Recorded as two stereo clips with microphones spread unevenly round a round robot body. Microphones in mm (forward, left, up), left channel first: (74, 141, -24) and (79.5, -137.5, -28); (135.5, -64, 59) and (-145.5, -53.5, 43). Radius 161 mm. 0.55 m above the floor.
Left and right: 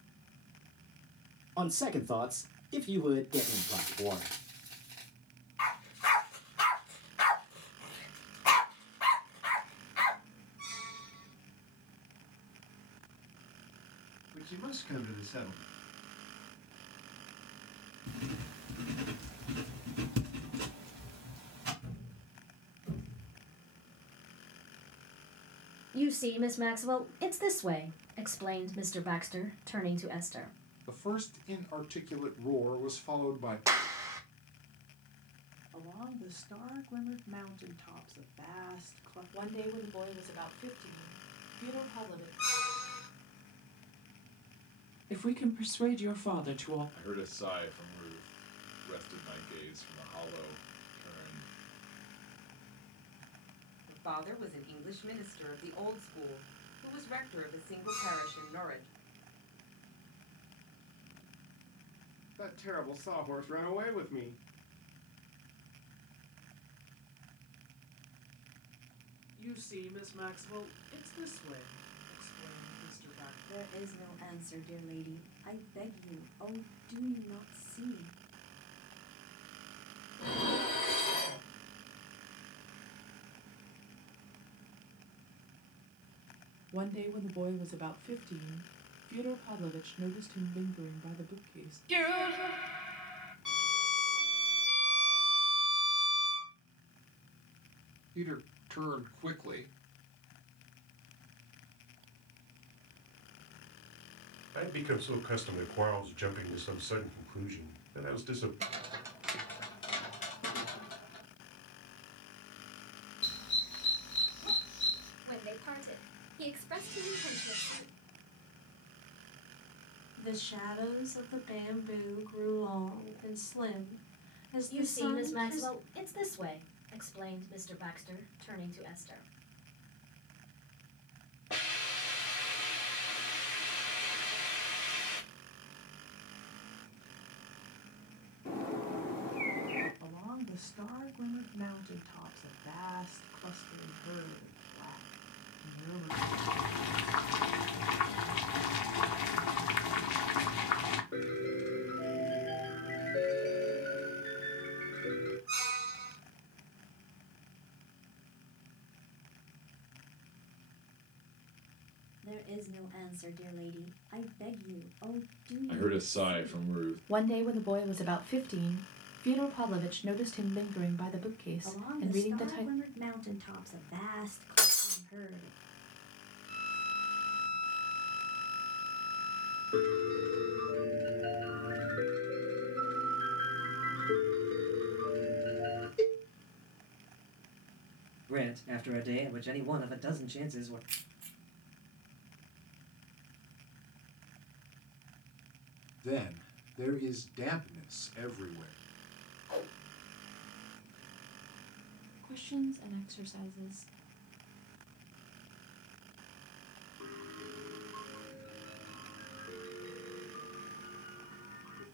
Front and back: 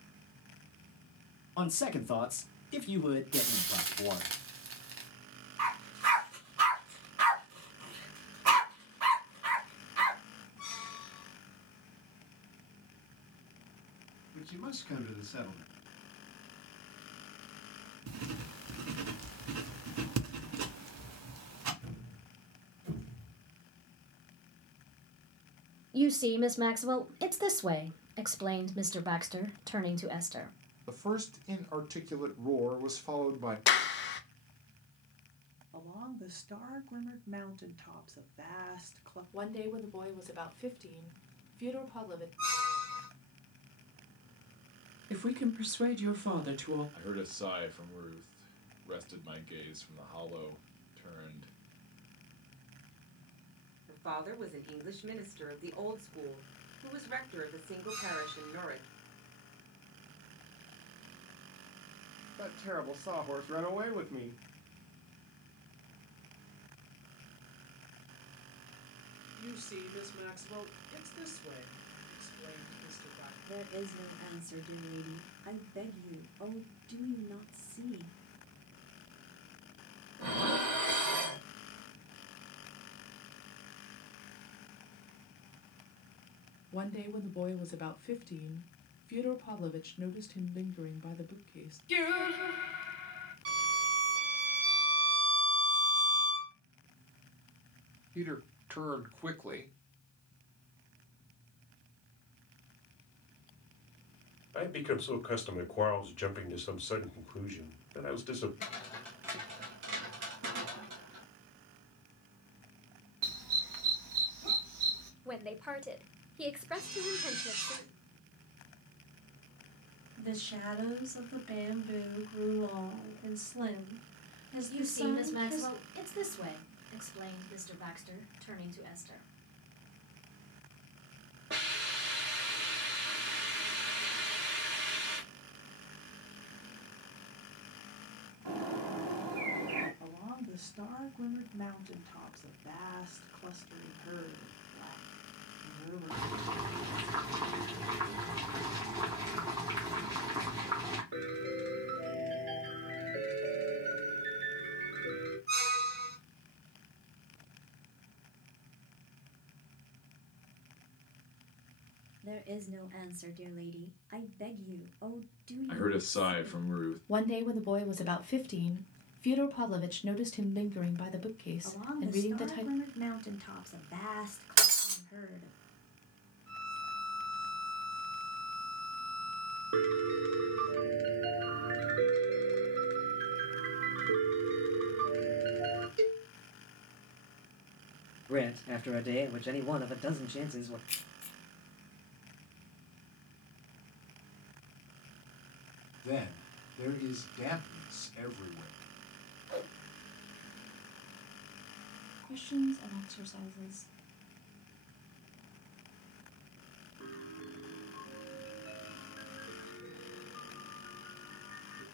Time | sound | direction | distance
1.6 | a man speaking | 15° right | 1.0 m
3.3 | frying | 165° right | 0.8 m
5.6 | a dog barking | 135° left | 1.6 m
10.6 | a squeak | 35° right | 0.8 m
14.3 | a man speaking | 5° left | 1.7 m
18.1 | writing | 150° right | 0.6 m
21.8 | a thud | 175° right | 1.1 m
25.9 | a woman speaking | 150° right | 0.6 m
30.9 | a man speaking | 130° left | 0.7 m
33.7 | a clap | 20° right | 0.5 m
35.7 | a woman speaking | 155° right | 0.9 m
39.3 | a woman speaking | 95° left | 1.3 m
42.4 | a squeak | 125° left | 1.4 m
45.1 | a woman speaking | 155° left | 0.9 m
46.9 | a man speaking | 150° left | 0.8 m
53.9 | a woman speaking | 145° left | 1.6 m
57.9 | a squeak | 125° left | 1.7 m
62.4 | a man speaking | 115° left | 0.7 m
69.4 | a woman speaking | 165° right | 1.2 m
73.5 | a woman speaking | 150° left | 1.4 m
80.2 | dishes clattering | 160° left | 1.1 m
86.7 | a woman speaking | 45° right | 1.0 m
91.9 | singing | straight ahead | 1.1 m
93.5 | a violin | 175° right | 1.1 m
98.2 | a man speaking | 115° right | 0.9 m
104.5 | a man speaking | 60° right | 1.5 m
108.6 | footsteps | 40° right | 0.6 m
113.2 | a dog barking | 150° left | 0.9 m
115.2 | a woman speaking | 100° right | 0.9 m
116.7 | a zipper | 155° right | 1.0 m
120.2 | a woman speaking | 120° left | 1.4 m
124.7 | a woman speaking | straight behind | 1.4 m
131.5 | a hiss | 150° left | 1.4 m
138.4 | a bird | 160° left | 1.3 m
140.0 | a woman speaking | 125° left | 1.1 m
146.1 | boiling | 100° left | 0.6 m
151.1 | a piano | 175° left | 1.3 m
155.5 | a squeak | 125° right | 0.7 m
162.2 | a woman speaking | 155° right | 0.9 m
165.7 | a man speaking | 35° right | 1.0 m
167.1 | a woman speaking | 15° left | 0.9 m
171.6 | a woman speaking | 45° right | 1.4 m
174.6 | breaking glass | 175° left | 1.4 m
176.5 | a violin | 165° left | 1.8 m
179.7 | a piano | 165° right | 0.6 m
186.0 | a cowbell | 165° left | 1.8 m
188.3 | a man speaking | 85° right | 0.7 m
190.9 | keys jangling | 70° right | 0.6 m
196.0 | a man speaking | 15° left | 1.1 m
199.5 | a whoosh | 120° left | 1.2 m
202.2 | a woman speaking | 50° right | 1.2 m
207.0 | a piano | 110° left | 1.4 m